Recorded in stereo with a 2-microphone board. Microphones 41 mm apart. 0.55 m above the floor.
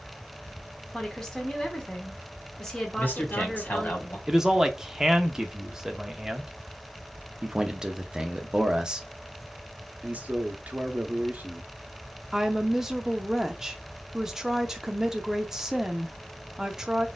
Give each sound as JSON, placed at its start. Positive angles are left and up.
{"t": 0.9, "sound": "a woman speaking", "side_deg": 10, "distance_m": 1.2}
{"t": 3.0, "sound": "a man speaking", "side_deg": 50, "distance_m": 1.7}
{"t": 4.3, "sound": "a man speaking", "side_deg": -10, "distance_m": 0.7}
{"t": 7.4, "sound": "a man speaking", "side_deg": -20, "distance_m": 0.7}
{"t": 10.0, "sound": "a man speaking", "side_deg": -40, "distance_m": 0.8}
{"t": 12.3, "sound": "a woman speaking", "side_deg": -10, "distance_m": 0.7}